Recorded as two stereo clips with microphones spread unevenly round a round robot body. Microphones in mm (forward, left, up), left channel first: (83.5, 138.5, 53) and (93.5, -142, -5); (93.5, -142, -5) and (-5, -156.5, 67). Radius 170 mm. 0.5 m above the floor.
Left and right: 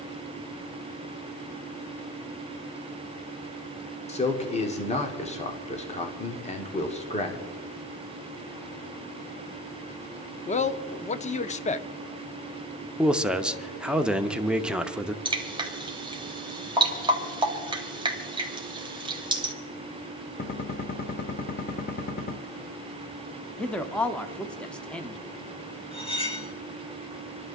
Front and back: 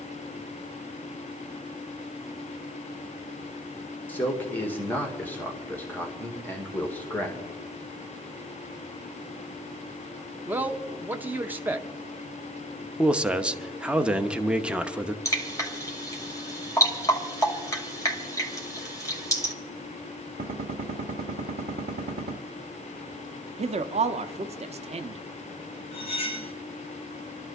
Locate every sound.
4.1 s a man speaking: 20° left, 1.8 m
10.5 s a man speaking: 30° left, 0.7 m
13.0 s a man speaking: 25° right, 0.9 m
15.2 s dripping: 20° right, 2.5 m
20.4 s a gunshot: 160° left, 0.7 m
23.6 s a man speaking: 155° right, 0.8 m
25.9 s cutlery clinking: 20° left, 2.5 m